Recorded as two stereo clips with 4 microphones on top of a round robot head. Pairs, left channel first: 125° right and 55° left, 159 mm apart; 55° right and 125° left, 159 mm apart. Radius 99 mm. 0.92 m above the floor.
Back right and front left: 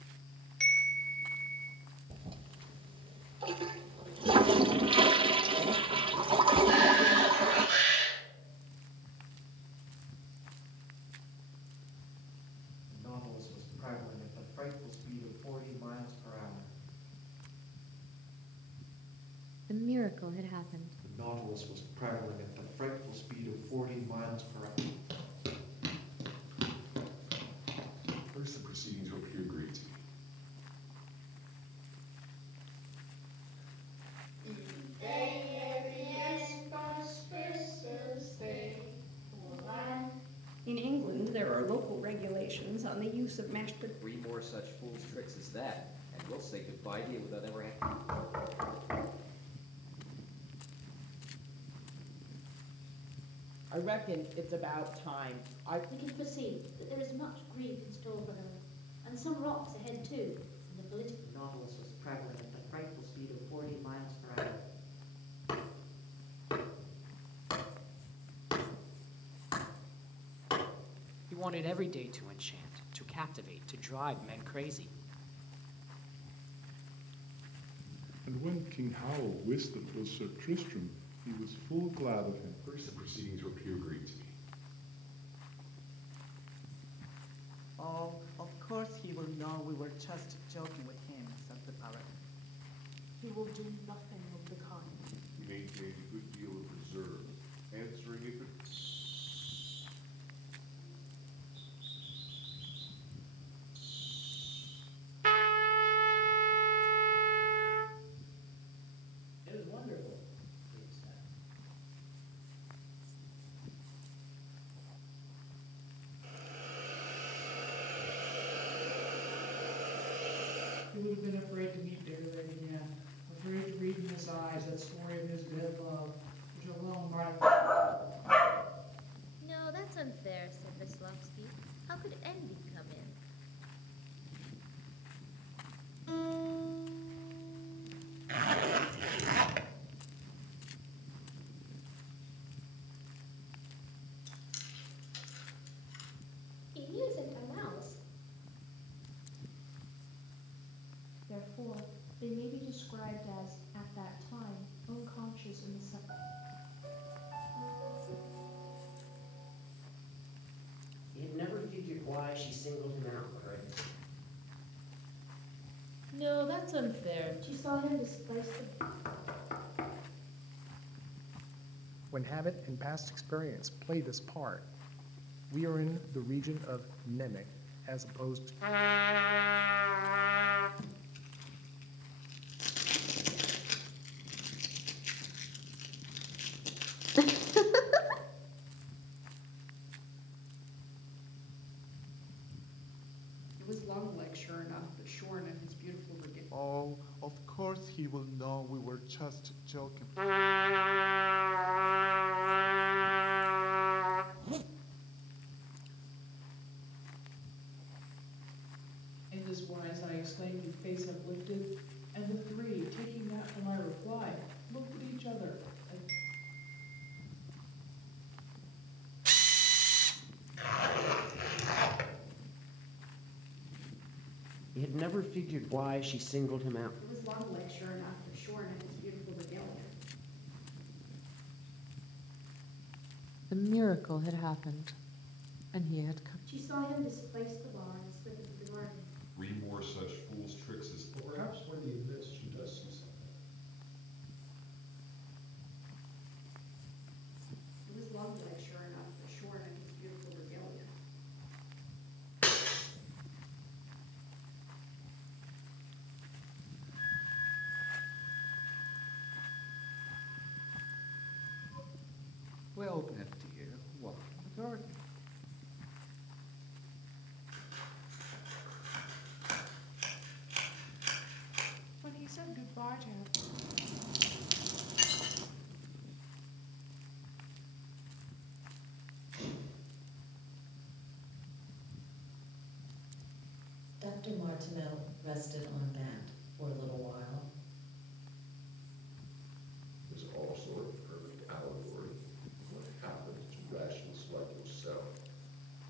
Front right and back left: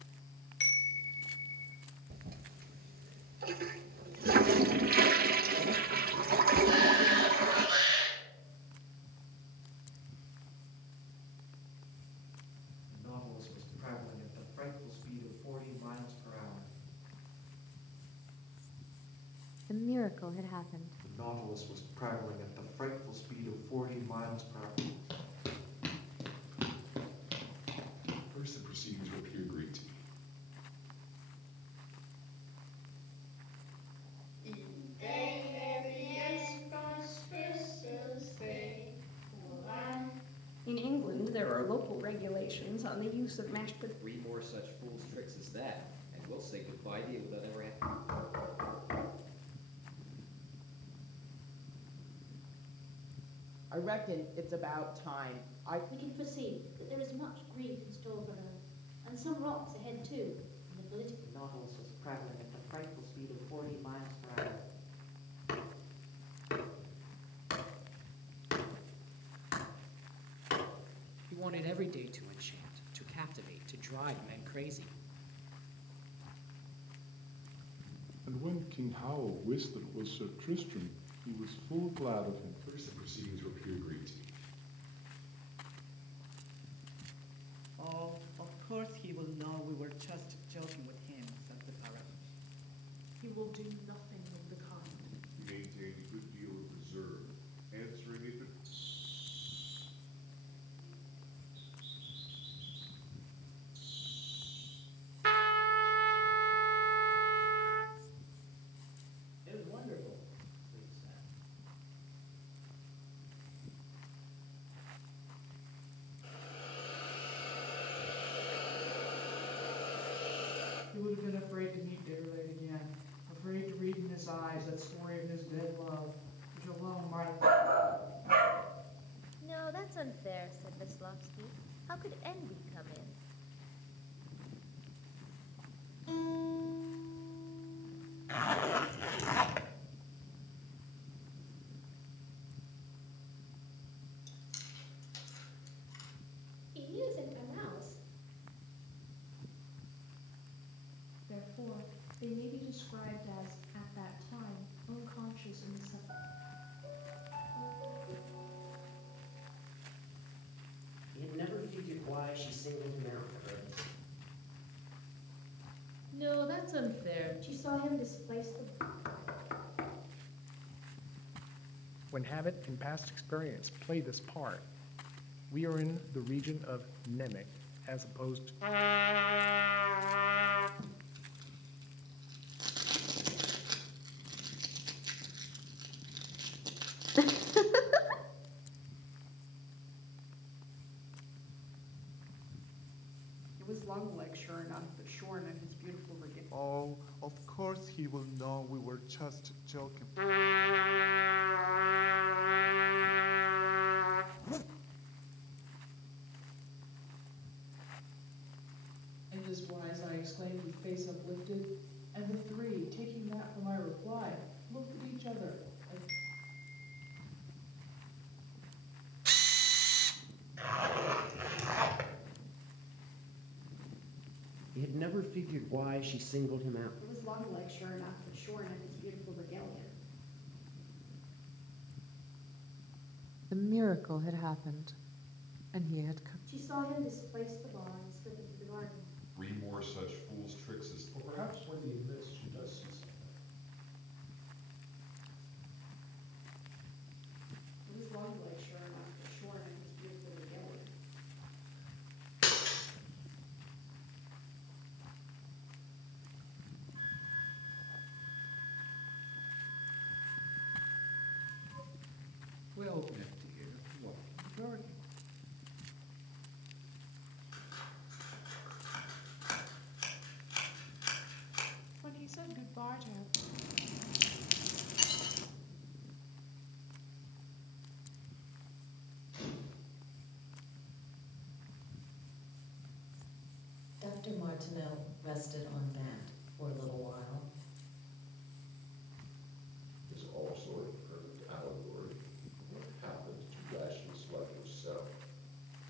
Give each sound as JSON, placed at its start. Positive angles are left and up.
{"t": 0.6, "sound": "a chime", "azimuth_deg": -40, "distance_m": 3.5}
{"t": 2.1, "sound": "a toilet flushing", "azimuth_deg": 110, "distance_m": 0.7}
{"t": 6.7, "sound": "a shout", "azimuth_deg": 65, "distance_m": 4.5}
{"t": 12.9, "sound": "a man speaking", "azimuth_deg": -60, "distance_m": 4.0}
{"t": 19.7, "sound": "a woman speaking", "azimuth_deg": 20, "distance_m": 0.7}
{"t": 21.0, "sound": "a man speaking", "azimuth_deg": 15, "distance_m": 3.5}
{"t": 24.8, "sound": "running footsteps", "azimuth_deg": 5, "distance_m": 3.0}
{"t": 28.3, "sound": "a man speaking", "azimuth_deg": -15, "distance_m": 4.0}
{"t": 34.4, "sound": "singing", "azimuth_deg": -5, "distance_m": 3.0}
{"t": 40.7, "sound": "a woman speaking", "azimuth_deg": 10, "distance_m": 1.8}
{"t": 44.0, "sound": "a man speaking", "azimuth_deg": 160, "distance_m": 1.4}
{"t": 47.8, "sound": "knocking", "azimuth_deg": -30, "distance_m": 6.0}
{"t": 53.7, "sound": "a woman speaking", "azimuth_deg": 75, "distance_m": 1.0}
{"t": 55.9, "sound": "a woman speaking", "azimuth_deg": 180, "distance_m": 4.0}
{"t": 61.2, "sound": "a man speaking", "azimuth_deg": -115, "distance_m": 2.0}
{"t": 64.4, "sound": "chopping", "azimuth_deg": -65, "distance_m": 4.0}
{"t": 71.3, "sound": "a man speaking", "azimuth_deg": 140, "distance_m": 0.9}
{"t": 78.3, "sound": "a man speaking", "azimuth_deg": 75, "distance_m": 1.4}
{"t": 82.7, "sound": "a man speaking", "azimuth_deg": 130, "distance_m": 2.0}
{"t": 87.8, "sound": "a man speaking", "azimuth_deg": 165, "distance_m": 1.1}
{"t": 93.2, "sound": "a woman speaking", "azimuth_deg": 120, "distance_m": 3.0}
{"t": 95.4, "sound": "a man speaking", "azimuth_deg": 115, "distance_m": 1.7}
{"t": 98.6, "sound": "a bird", "azimuth_deg": 90, "distance_m": 4.5}
{"t": 105.2, "sound": "a trumpet", "azimuth_deg": 95, "distance_m": 0.9}
{"t": 109.5, "sound": "a man speaking", "azimuth_deg": -160, "distance_m": 5.0}
{"t": 116.2, "sound": "a hiss", "azimuth_deg": 5, "distance_m": 2.0}
{"t": 120.9, "sound": "a woman speaking", "azimuth_deg": 20, "distance_m": 7.5}
{"t": 127.4, "sound": "a shout", "azimuth_deg": 150, "distance_m": 2.0}
{"t": 129.4, "sound": "a woman speaking", "azimuth_deg": -130, "distance_m": 1.0}
{"t": 136.1, "sound": "a guitar", "azimuth_deg": -110, "distance_m": 3.5}
{"t": 138.3, "sound": "a zipper", "azimuth_deg": 20, "distance_m": 0.6}
{"t": 144.3, "sound": "chewing", "azimuth_deg": -125, "distance_m": 1.3}
{"t": 146.8, "sound": "a woman speaking", "azimuth_deg": 170, "distance_m": 3.5}
{"t": 151.3, "sound": "a woman speaking", "azimuth_deg": -70, "distance_m": 1.8}
{"t": 156.1, "sound": "a piano", "azimuth_deg": 65, "distance_m": 5.0}
{"t": 161.1, "sound": "a man speaking", "azimuth_deg": -85, "distance_m": 7.0}
{"t": 163.7, "sound": "a crack", "azimuth_deg": -160, "distance_m": 4.5}
{"t": 166.1, "sound": "a woman speaking", "azimuth_deg": 100, "distance_m": 1.8}
{"t": 167.4, "sound": "a woman speaking", "azimuth_deg": -5, "distance_m": 5.0}
{"t": 168.8, "sound": "knocking", "azimuth_deg": -80, "distance_m": 1.7}
{"t": 172.1, "sound": "a man speaking", "azimuth_deg": 10, "distance_m": 0.6}
{"t": 178.6, "sound": "a trumpet", "azimuth_deg": -100, "distance_m": 1.0}
{"t": 180.8, "sound": "tape being pulled", "azimuth_deg": -170, "distance_m": 1.3}
{"t": 187.2, "sound": "a giggle", "azimuth_deg": -95, "distance_m": 0.9}
{"t": 193.6, "sound": "a woman speaking", "azimuth_deg": -155, "distance_m": 2.5}
{"t": 196.5, "sound": "a man speaking", "azimuth_deg": -95, "distance_m": 0.7}
{"t": 200.2, "sound": "a trumpet", "azimuth_deg": -35, "distance_m": 0.7}
{"t": 204.3, "sound": "a zipper", "azimuth_deg": 15, "distance_m": 0.6}
{"t": 209.3, "sound": "a woman speaking", "azimuth_deg": -170, "distance_m": 6.0}
{"t": 216.1, "sound": "a chime", "azimuth_deg": 35, "distance_m": 2.5}
{"t": 219.2, "sound": "a drill", "azimuth_deg": 95, "distance_m": 0.6}
{"t": 220.6, "sound": "a zipper", "azimuth_deg": -160, "distance_m": 1.6}
{"t": 224.8, "sound": "a man speaking", "azimuth_deg": 140, "distance_m": 0.7}
{"t": 227.0, "sound": "a woman speaking", "azimuth_deg": -110, "distance_m": 2.0}
{"t": 233.5, "sound": "a woman speaking", "azimuth_deg": 180, "distance_m": 0.6}
{"t": 236.5, "sound": "a woman speaking", "azimuth_deg": 55, "distance_m": 4.0}
{"t": 239.3, "sound": "a man speaking", "azimuth_deg": -140, "distance_m": 7.5}
{"t": 241.1, "sound": "a man speaking", "azimuth_deg": 55, "distance_m": 8.0}
{"t": 247.9, "sound": "a woman speaking", "azimuth_deg": -110, "distance_m": 8.0}
{"t": 252.4, "sound": "breaking glass", "azimuth_deg": -45, "distance_m": 2.5}
{"t": 256.9, "sound": "a flute", "azimuth_deg": 180, "distance_m": 2.0}
{"t": 262.8, "sound": "a man speaking", "azimuth_deg": 145, "distance_m": 1.2}
{"t": 267.5, "sound": "scissors", "azimuth_deg": 10, "distance_m": 4.0}
{"t": 272.0, "sound": "a woman speaking", "azimuth_deg": -95, "distance_m": 1.5}
{"t": 273.3, "sound": "dripping", "azimuth_deg": -15, "distance_m": 1.0}
{"t": 275.0, "sound": "dishes clattering", "azimuth_deg": -120, "distance_m": 0.7}
{"t": 279.3, "sound": "a camera shutter", "azimuth_deg": 5, "distance_m": 5.5}
{"t": 284.0, "sound": "a woman speaking", "azimuth_deg": 5, "distance_m": 4.5}
{"t": 290.1, "sound": "a man speaking", "azimuth_deg": 75, "distance_m": 6.0}